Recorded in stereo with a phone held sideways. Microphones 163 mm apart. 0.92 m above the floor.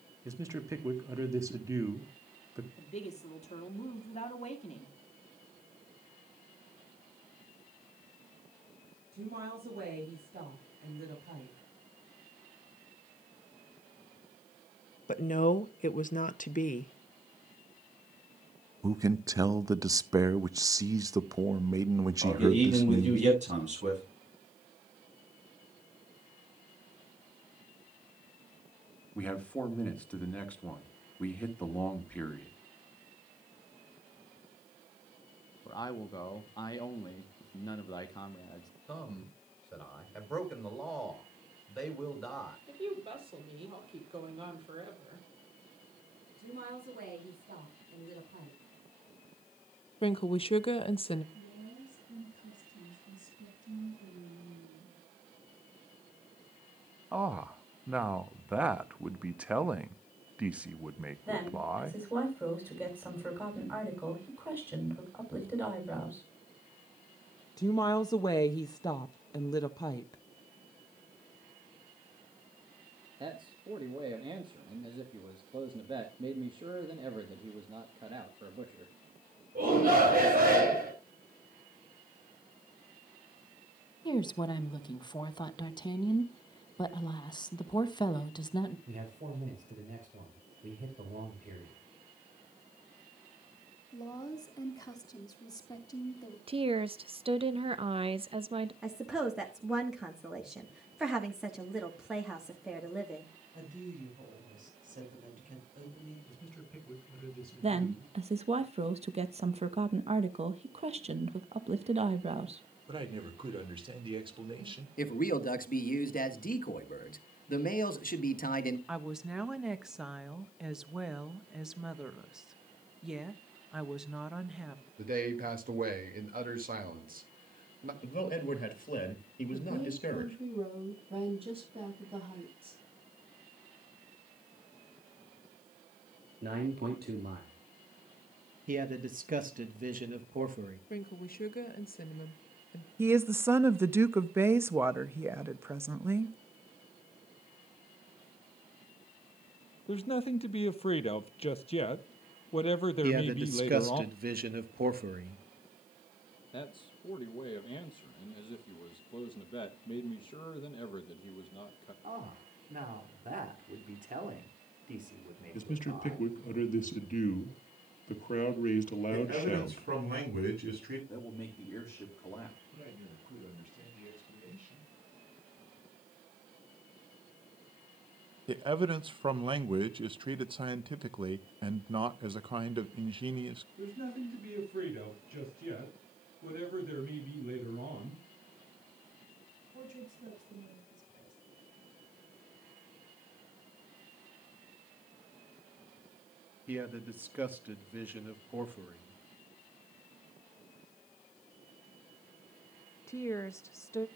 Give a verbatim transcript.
As Mister Pickwick uttered this adieu, the, the biggest little turtle moved without awakening. Two miles away, he stopped and lit a pipe. But no, it was not to be. Who can tell the despair which seized the poor maiden when she I'll heard get even with news? You yet, Tom Swift. We have four minutes to the next one. We hit the long period. For I will go, I only, with none of thy comrades. Some, said I, have broken the law. They will die. If you bustle me, I'll keep going on forever. Two miles away, he stopped and lit a pipe. Sprinkle with sugar and cinnamon. Ah, now that would be telling, D C would make then, reply. As his wife rose to get some forgotten article, he questioned with uplifted eyebrows. Two miles away, he stopped and lit a pipe. That sporty way of answering, as if he was closing a bet, made me surer than ever that he was not cut out for a butcher. Here's what I'm looking for, thought D'Artagnan. But alas, the poor fellow does not... We have four minutes to the next one. We hit the long period. Laws and customs respecting the... Tears stood in her eyes as my... I suppose that's one consolation for having such a little playhouse affair to live in. Adieu, you holiness, said the mendicant openly as Mister Pickwick uttered this. Then, as his wife rose to get some forgotten article, he questioned with uplifted eyebrows. But I never could understand the explanation. If real ducks be used as decoy birds, the males should be tied in... I was now in exile as well as motherless. Yet, I was not unhappy. The day passed away in utter silence. Not... Though Edward had fled, he was the not discouraged. The country road ran just back of the heights. nine point two miles. He had a disgusted vision of Porphyry. Sprinkle with sugar and cinnamon. He is the son of the Duke of Bayswater, he added presently. There's nothing to be afraid of just yet, whatever there may be later on. He had a disgusted vision of Porphyry. That sporty way of answering, as if he was closing a bet, made me surer than ever that he was not cut. Ah, now that would be telling, D C would make. As Mister Pickwick uttered this adieu, the crowd raised a loud shout. Evidence from language is treated that will make the airship collapse. But I never could understand the explanation. The evidence from language is treated scientifically and not as a kind of ingenious... There's nothing to be afraid of just yet, whatever there may be later on. Portraits lips the name of this place. He had a disgusted vision of Porphyry. Tears stood...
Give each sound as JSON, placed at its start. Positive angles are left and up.
{"t": 0.2, "sound": "a man speaking", "side_deg": -20, "distance_m": 1.3}
{"t": 2.8, "sound": "a woman speaking", "side_deg": 45, "distance_m": 1.7}
{"t": 9.1, "sound": "a woman speaking", "side_deg": -75, "distance_m": 6.5}
{"t": 15.1, "sound": "a woman speaking", "side_deg": 55, "distance_m": 0.6}
{"t": 18.8, "sound": "a man speaking", "side_deg": -20, "distance_m": 0.6}
{"t": 22.2, "sound": "a man speaking", "side_deg": -50, "distance_m": 7.0}
{"t": 29.1, "sound": "a man speaking", "side_deg": 10, "distance_m": 1.6}
{"t": 35.6, "sound": "a man speaking", "side_deg": 25, "distance_m": 1.0}
{"t": 38.9, "sound": "a man speaking", "side_deg": 0, "distance_m": 3.5}
{"t": 42.7, "sound": "a woman speaking", "side_deg": -35, "distance_m": 3.5}
{"t": 46.4, "sound": "a woman speaking", "side_deg": -75, "distance_m": 8.5}
{"t": 50.0, "sound": "a woman speaking", "side_deg": 35, "distance_m": 0.5}
{"t": 51.3, "sound": "a woman speaking", "side_deg": -50, "distance_m": 8.0}
{"t": 57.1, "sound": "a man speaking", "side_deg": -5, "distance_m": 0.7}
{"t": 61.2, "sound": "a woman speaking", "side_deg": -10, "distance_m": 5.5}
{"t": 67.6, "sound": "a woman speaking", "side_deg": 25, "distance_m": 0.5}
{"t": 73.2, "sound": "a man speaking", "side_deg": -30, "distance_m": 1.2}
{"t": 79.5, "sound": "a shout", "side_deg": -60, "distance_m": 4.0}
{"t": 84.0, "sound": "a woman speaking", "side_deg": 30, "distance_m": 0.9}
{"t": 88.9, "sound": "a man speaking", "side_deg": -50, "distance_m": 4.0}
{"t": 93.9, "sound": "a woman speaking", "side_deg": 25, "distance_m": 2.0}
{"t": 96.5, "sound": "a woman speaking", "side_deg": -35, "distance_m": 0.6}
{"t": 98.8, "sound": "a woman speaking", "side_deg": -5, "distance_m": 1.4}
{"t": 103.5, "sound": "a woman speaking", "side_deg": -55, "distance_m": 5.0}
{"t": 106.3, "sound": "a man speaking", "side_deg": 0, "distance_m": 4.5}
{"t": 107.6, "sound": "a woman speaking", "side_deg": -40, "distance_m": 0.9}
{"t": 112.9, "sound": "a man speaking", "side_deg": -35, "distance_m": 2.0}
{"t": 115.0, "sound": "a man speaking", "side_deg": 60, "distance_m": 1.1}
{"t": 118.9, "sound": "a woman speaking", "side_deg": -5, "distance_m": 0.9}
{"t": 125.0, "sound": "a man speaking", "side_deg": -60, "distance_m": 1.9}
{"t": 128.0, "sound": "a man speaking", "side_deg": 55, "distance_m": 1.4}
{"t": 129.5, "sound": "a woman speaking", "side_deg": -35, "distance_m": 6.5}
{"t": 136.4, "sound": "a man speaking", "side_deg": -75, "distance_m": 1.8}
{"t": 138.7, "sound": "a man speaking", "side_deg": -60, "distance_m": 0.9}
{"t": 140.9, "sound": "a woman speaking", "side_deg": 65, "distance_m": 0.8}
{"t": 143.0, "sound": "a woman speaking", "side_deg": -15, "distance_m": 0.6}
{"t": 149.9, "sound": "a man speaking", "side_deg": 35, "distance_m": 0.6}
{"t": 153.0, "sound": "a man speaking", "side_deg": -70, "distance_m": 0.9}
{"t": 156.5, "sound": "a man speaking", "side_deg": 30, "distance_m": 0.9}
{"t": 162.0, "sound": "a man speaking", "side_deg": -55, "distance_m": 2.5}
{"t": 165.5, "sound": "a man speaking", "side_deg": 50, "distance_m": 1.1}
{"t": 169.1, "sound": "a man speaking", "side_deg": -85, "distance_m": 8.5}
{"t": 171.1, "sound": "a man speaking", "side_deg": 20, "distance_m": 2.0}
{"t": 172.7, "sound": "a man speaking", "side_deg": -60, "distance_m": 9.5}
{"t": 178.5, "sound": "a man speaking", "side_deg": -30, "distance_m": 0.5}
{"t": 183.8, "sound": "a man speaking", "side_deg": -70, "distance_m": 7.0}
{"t": 189.7, "sound": "a woman speaking", "side_deg": -50, "distance_m": 8.0}
{"t": 196.7, "sound": "a man speaking", "side_deg": -10, "distance_m": 1.2}
{"t": 203.1, "sound": "a woman speaking", "side_deg": 15, "distance_m": 0.5}